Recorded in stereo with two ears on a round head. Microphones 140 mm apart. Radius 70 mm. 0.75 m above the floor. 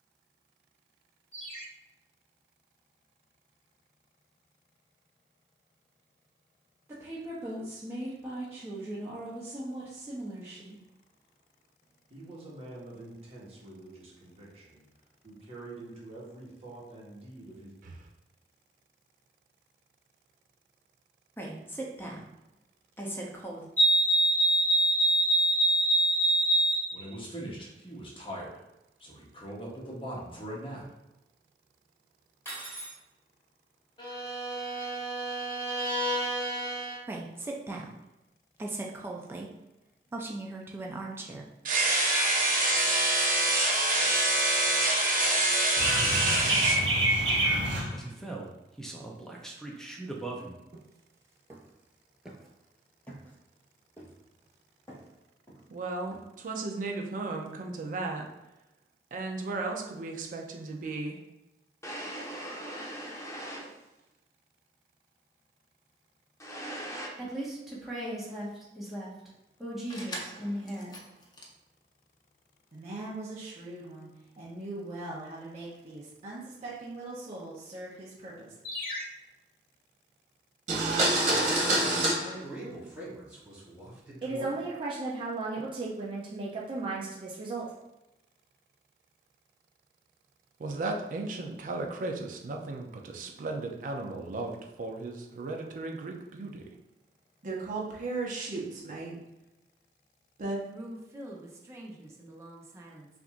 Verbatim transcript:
The paper boats made by children are of a somewhat similar shape. He was a man of intense religious conviction, who carried into every thought and deed of his... Right, sit down. I said cold. When it was finished, he was tired, so he curled up at the bottom for a nap. Right, sit down. I said coldly, motioning her to an armchair. As he fell, he saw a black streak shoot above him. Well, 'twas his native home, come to that. And where else could we expect him to be? At least to pray is left is left, O Jesus, in the air. The man was a shrewd one, and knew well how to make these unsuspecting little souls serve his purpose. An agreeable fragrance was wafted. It is only a question of how long it will take women to make up their minds to this result. Was that ancient Callicratus nothing but a splendid animal loved for his hereditary Greek beauty? They're called parachutes, mate. The room filled with strangeness in the long silence.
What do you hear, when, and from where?
1.3 s a ringtone: 10° left (ahead or behind), 2 m
6.9 s a woman speaking: 15° right (ahead or behind), 0.8 m
12.1 s a man speaking: 40° right (ahead or behind), 1.4 m
17.8 s breathing: 50° right (ahead or behind), 0.6 m
21.4 s a woman speaking: 15° left (ahead or behind), 0.7 m
23.8 s a fire alarm: 10° left (ahead or behind), 1.9 m
26.9 s a man speaking: 35° left (ahead or behind), 1.0 m
32.5 s cutlery clinking: 15° left (ahead or behind), 2 m
34.0 s a violin: 30° left (ahead or behind), 1.2 m
37.1 s a woman speaking: 15° right (ahead or behind), 0.5 m
41.6 s hammering: 55° right (ahead or behind), 0.7 m
45.8 s a bird: 80° right, 0.9 m
47.9 s a man speaking: 5° left (ahead or behind), 0.6 m
50.7 s footsteps: 20° right (ahead or behind), 1.1 m; by 56.3 s 20° left (ahead or behind), 2.5 m
55.7 s a woman speaking: 55° right (ahead or behind), 0.7 m
61.8 s a drawer: 20° left (ahead or behind), 0.6 m
67.2 s a woman speaking: centre (ahead or behind), 1.4 m
69.9 s keys jangling: 25° left (ahead or behind), 0.7 m
72.7 s a woman speaking: 40° right (ahead or behind), 0.9 m
78.7 s a ringtone: 60° left (ahead or behind), 1.0 m
80.7 s a blender: 50° right (ahead or behind), 1.3 m
82.2 s a man speaking: 5° right (ahead or behind), 2.0 m
84.2 s a woman speaking: 30° right (ahead or behind), 0.6 m
90.6 s a man speaking: 55° right (ahead or behind), 0.6 m
97.4 s a woman speaking: 50° right (ahead or behind), 1.1 m
100.7 s a woman speaking: 15° right (ahead or behind), 0.8 m